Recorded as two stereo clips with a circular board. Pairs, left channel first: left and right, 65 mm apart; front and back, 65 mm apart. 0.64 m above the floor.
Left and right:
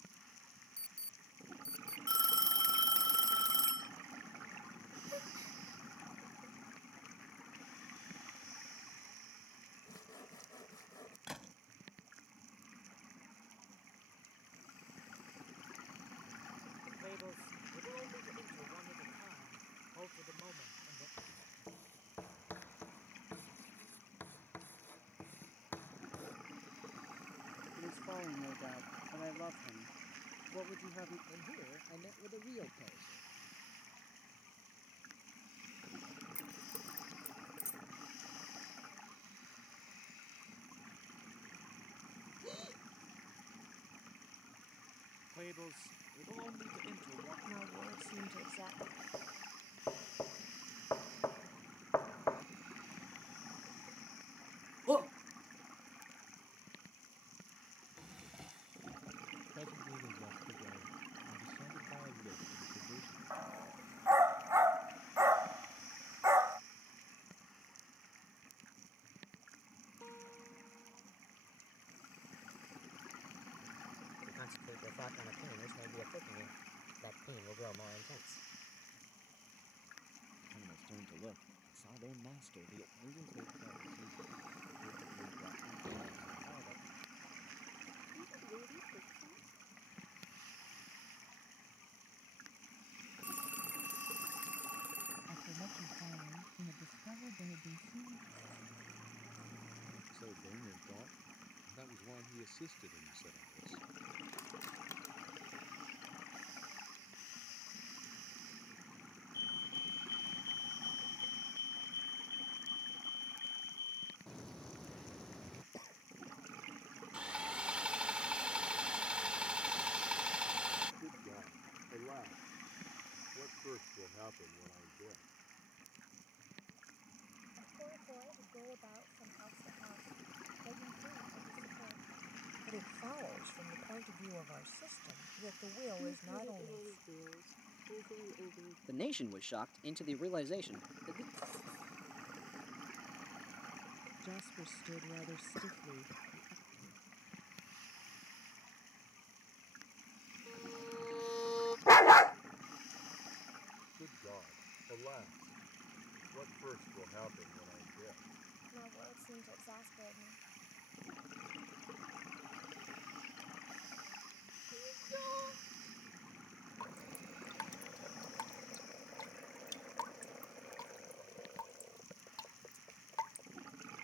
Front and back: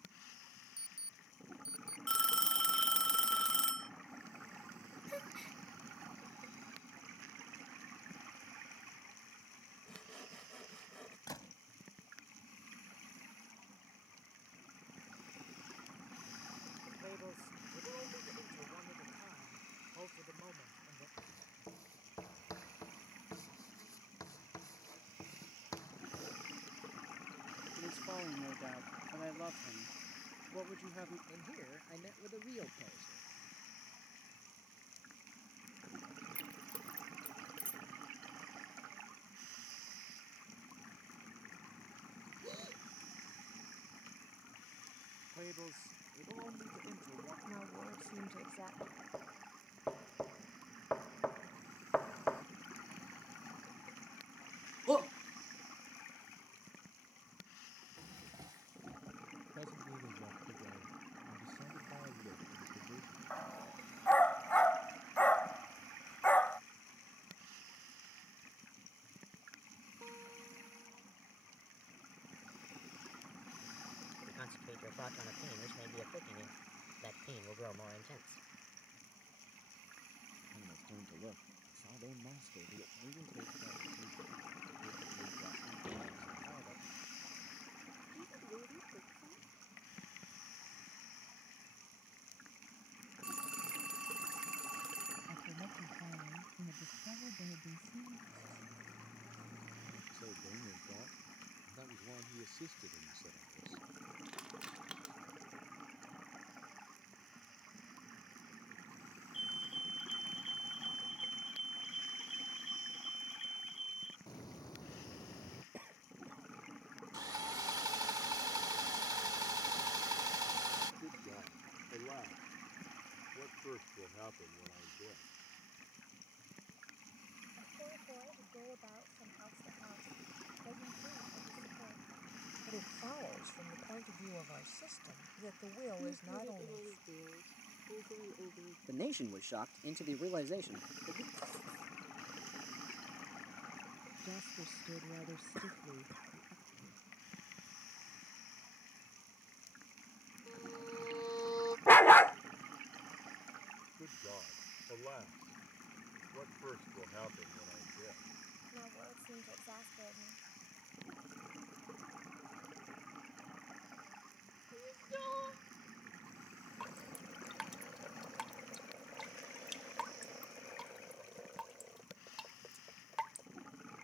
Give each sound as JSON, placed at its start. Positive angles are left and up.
{"t": 0.8, "sound": "an alarm", "azimuth_deg": 15}
{"t": 2.1, "sound": "a phone ringing", "azimuth_deg": -80}
{"t": 5.1, "sound": "a gasp", "azimuth_deg": -90}
{"t": 9.9, "sound": "sawing", "azimuth_deg": 80}
{"t": 11.3, "sound": "a gunshot", "azimuth_deg": -5}
{"t": 17.0, "sound": "a man speaking", "azimuth_deg": -150}
{"t": 21.2, "sound": "writing", "azimuth_deg": 30}
{"t": 27.8, "sound": "a man speaking", "azimuth_deg": 95}
{"t": 31.3, "sound": "a man speaking", "azimuth_deg": 75}
{"t": 36.4, "sound": "keys jangling", "azimuth_deg": 65}
{"t": 42.4, "sound": "a gasp", "azimuth_deg": -170}
{"t": 45.3, "sound": "a man speaking", "azimuth_deg": -175}
{"t": 47.5, "sound": "a woman speaking", "azimuth_deg": 20}
{"t": 48.8, "sound": "knocking", "azimuth_deg": 70}
{"t": 54.9, "sound": "a shout", "azimuth_deg": -115}
{"t": 57.8, "sound": "a drawer", "azimuth_deg": -170}
{"t": 59.5, "sound": "a man speaking", "azimuth_deg": -160}
{"t": 63.3, "sound": "a dog barking", "azimuth_deg": -60}
{"t": 70.0, "sound": "a guitar", "azimuth_deg": 140}
{"t": 74.3, "sound": "a man speaking", "azimuth_deg": 70}
{"t": 80.4, "sound": "a man speaking", "azimuth_deg": -175}
{"t": 83.0, "sound": "a man speaking", "azimuth_deg": 75}
{"t": 85.8, "sound": "dishes clattering", "azimuth_deg": -110}
{"t": 88.1, "sound": "a woman speaking", "azimuth_deg": -105}
{"t": 93.2, "sound": "a phone ringing", "azimuth_deg": -110}
{"t": 95.3, "sound": "a woman speaking", "azimuth_deg": -160}
{"t": 98.3, "sound": "a squeak", "azimuth_deg": 150}
{"t": 100.1, "sound": "a man speaking", "azimuth_deg": 170}
{"t": 104.2, "sound": "crushing", "azimuth_deg": 105}
{"t": 109.3, "sound": "a fire alarm", "azimuth_deg": 100}
{"t": 114.3, "sound": "a hiss", "azimuth_deg": 10}
{"t": 115.7, "sound": "a cough", "azimuth_deg": 120}
{"t": 117.1, "sound": "sawing", "azimuth_deg": -160}
{"t": 121.0, "sound": "a man speaking", "azimuth_deg": -55}
{"t": 127.5, "sound": "a woman speaking", "azimuth_deg": -135}
{"t": 132.7, "sound": "a woman speaking", "azimuth_deg": -40}
{"t": 136.0, "sound": "a woman speaking", "azimuth_deg": 120}
{"t": 138.9, "sound": "a man speaking", "azimuth_deg": 165}
{"t": 141.3, "sound": "a drawer", "azimuth_deg": -135}
{"t": 144.2, "sound": "a woman speaking", "azimuth_deg": 180}
{"t": 145.6, "sound": "a cough", "azimuth_deg": 125}
{"t": 150.5, "sound": "a violin", "azimuth_deg": 15}
{"t": 151.9, "sound": "a dog barking", "azimuth_deg": 55}
{"t": 154.0, "sound": "a man speaking", "azimuth_deg": 65}
{"t": 158.7, "sound": "a woman speaking", "azimuth_deg": 120}
{"t": 164.7, "sound": "crying", "azimuth_deg": -80}
{"t": 166.8, "sound": "dripping", "azimuth_deg": 95}